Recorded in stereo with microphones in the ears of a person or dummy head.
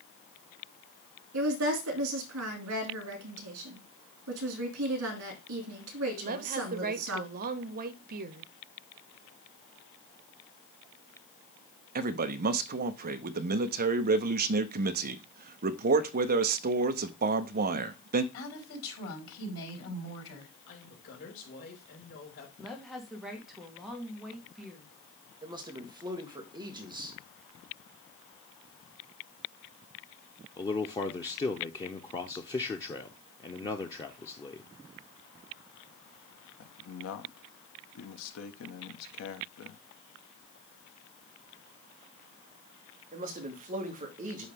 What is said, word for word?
It was thus that Missus Prime read her recantation, which was repeated on that evening to Rachel with some little Love has the right to a long white beard. Everybody must cooperate with the Military Revolutionary Committee. Report where there are stores of barbed wire. Ben Out of the trunk he made a mortar. I am a gunner's wife and know how... Love has the right to a long white beard. It must have been floating for ages. A little farther still they came across a Fisher trail, and another trap was laid. I could not be mistaken in its character. It must have been floating for ages.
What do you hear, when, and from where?
1.3 s a woman speaking: 70° right (ahead or behind), 2.5 m
6.2 s a woman speaking: 50° right (ahead or behind), 0.6 m
11.9 s a man speaking: 45° right (ahead or behind), 0.7 m
18.3 s a woman speaking: 80° left, 5 m
20.7 s a woman speaking: 55° left (ahead or behind), 4.5 m
22.6 s a woman speaking: 5° left (ahead or behind), 1.8 m
25.4 s a man speaking: 20° right (ahead or behind), 1.2 m
30.6 s a man speaking: 20° left (ahead or behind), 0.7 m
36.6 s a man speaking: 80° left, 1.3 m
43.1 s a man speaking: 35° right (ahead or behind), 1.3 m